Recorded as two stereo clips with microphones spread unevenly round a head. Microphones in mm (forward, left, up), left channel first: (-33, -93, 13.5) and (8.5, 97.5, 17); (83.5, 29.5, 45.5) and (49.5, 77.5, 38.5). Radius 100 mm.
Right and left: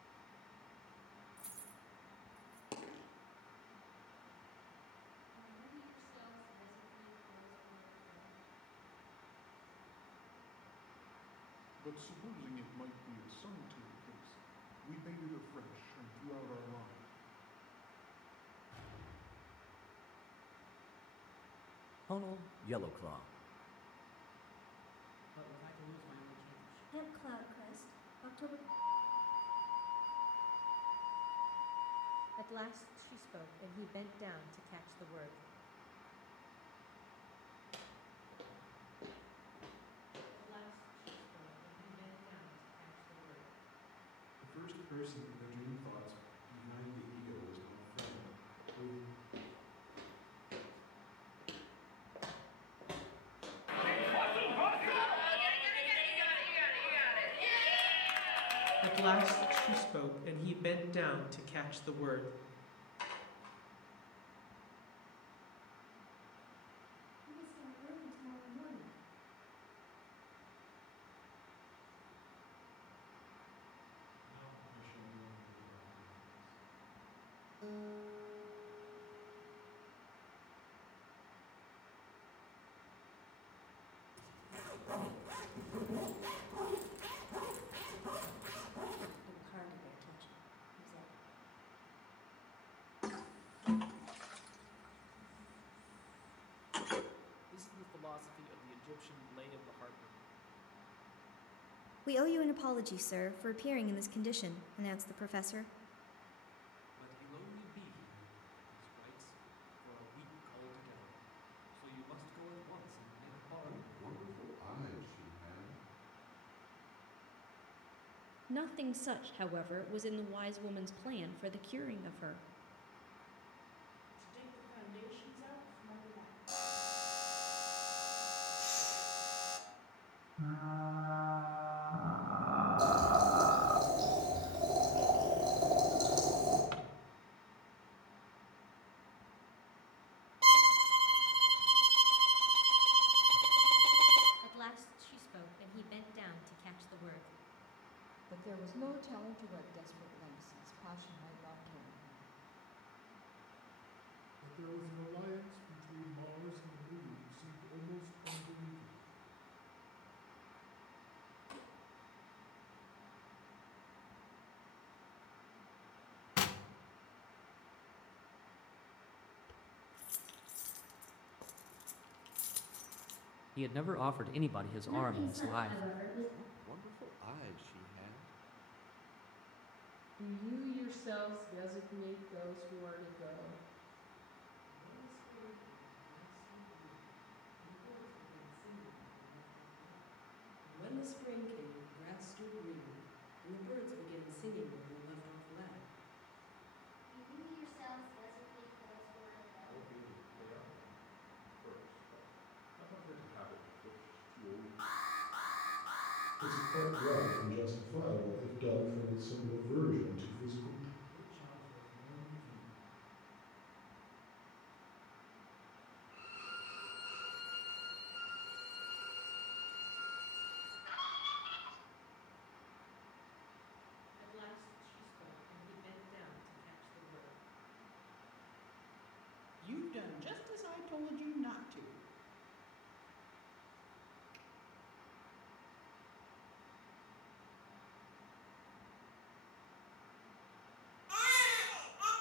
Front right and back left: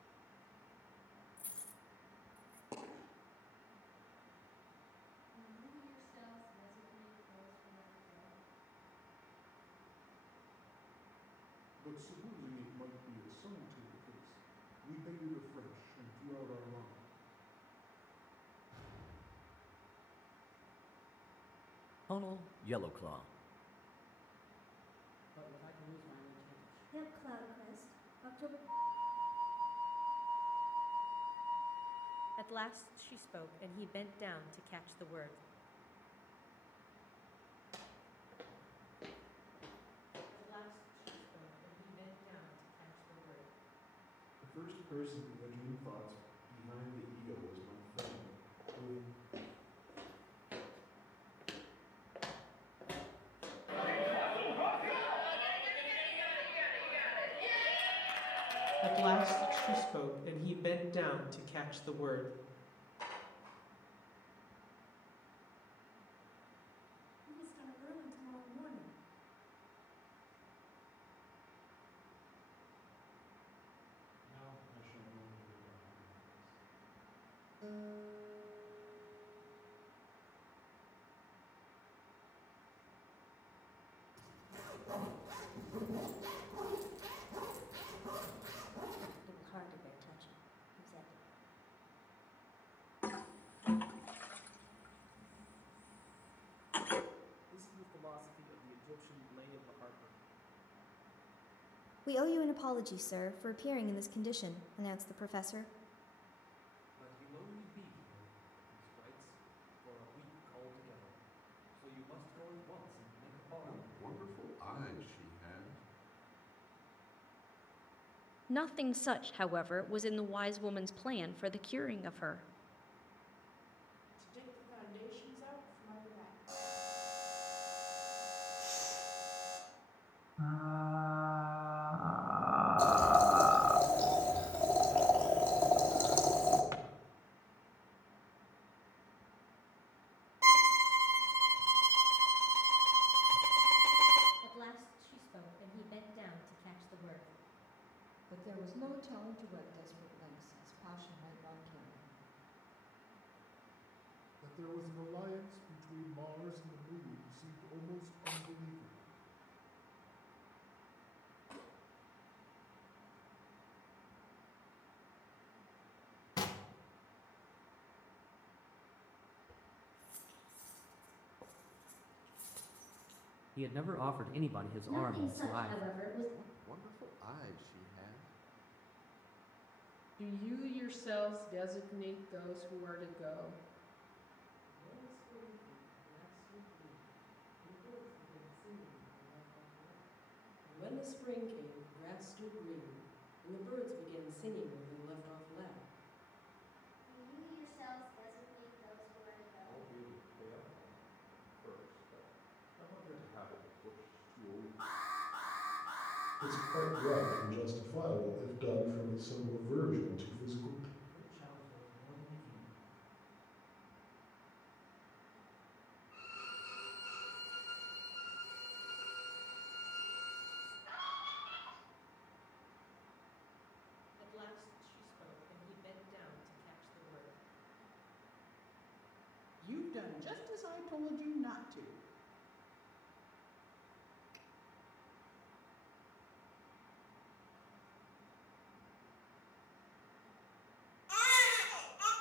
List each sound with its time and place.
1.4 s keys jangling: 25° right, 0.5 m; by 2.6 s 60° left, 1.5 m
2.7 s a dropped coin: 165° right, 1.7 m
5.3 s a woman speaking: 135° right, 5 m
11.8 s a man speaking: 175° left, 1.8 m
18.7 s an explosion: straight behind, 2 m
22.1 s a man speaking: 50° right, 0.5 m
25.4 s a man speaking: 65° right, 0.9 m
26.9 s a woman speaking: 175° right, 2 m
28.7 s a flute: 140° right, 3.5 m
32.4 s a woman speaking: straight ahead, 0.8 m
37.7 s footsteps: 120° left, 1.5 m; by 41.2 s 20° right, 3 m
40.3 s a woman speaking: 20° right, 8 m
44.4 s a man speaking: 125° right, 4.5 m
48.0 s footsteps: 105° left, 2.5 m; by 53.6 s 15° right, 2.0 m
53.7 s a shout: 90° right, 1.5 m
58.8 s a woman speaking: 60° right, 1.6 m
63.0 s dishes clattering: 115° right, 3.5 m
67.2 s a woman speaking: 5° right, 5 m
74.2 s a man speaking: 95° right, 8 m
77.6 s a guitar: 150° left, 1.6 m
84.2 s a zipper: 155° left, 1.6 m
89.3 s a woman speaking: 50° right, 1.7 m
93.0 s a toilet flushing: 10° right, 0.5 m
97.5 s a man speaking: 165° left, 1.1 m
102.1 s a woman speaking: 50° right, 0.5 m
107.0 s a man speaking: 125° right, 2 m
113.6 s a man speaking: 5° left, 3 m
118.5 s a woman speaking: 25° left, 0.6 m
124.2 s a woman speaking: 40° right, 4 m
126.5 s a buzzer: 175° right, 1.2 m
128.6 s breathing: 155° right, 3 m
130.4 s frying: 40° left, 2 m
132.8 s boiling: 5° left, 2.5 m
136.7 s a drawer: 85° left, 1.0 m
140.4 s a violin: 135° left, 0.6 m
144.4 s a woman speaking: 105° right, 1.3 m
148.3 s a woman speaking: 155° left, 1.8 m
154.4 s a man speaking: 110° left, 1.3 m
158.2 s tearing paper: 10° left, 0.9 m
161.5 s tapping: 120° right, 7 m
166.4 s knocking: 80° right, 0.6 m
169.5 s keys jangling: 135° right, 0.9 m
173.6 s a man speaking: 170° left, 0.6 m
174.9 s a woman speaking: 75° right, 7 m
176.3 s a man speaking: 140° left, 0.7 m
180.2 s a woman speaking: straight ahead, 1.7 m
184.7 s a woman speaking: 110° right, 4.5 m
190.6 s a woman speaking: 55° right, 3 m
197.1 s a woman speaking: 15° right, 8 m
199.6 s a man speaking: 60° right, 1.9 m
204.8 s an alarm: 130° right, 5 m
206.4 s a man speaking: 50° right, 4 m
211.0 s a man speaking: 40° right, 6 m
216.1 s a violin: 20° right, 4.5 m
220.8 s a scream: 125° right, 3.5 m
224.2 s a woman speaking: 45° right, 3.5 m
229.6 s a woman speaking: 135° left, 2 m
234.3 s a finger snap: 95° left, 1.5 m
241.1 s a baby crying: 5° right, 3.5 m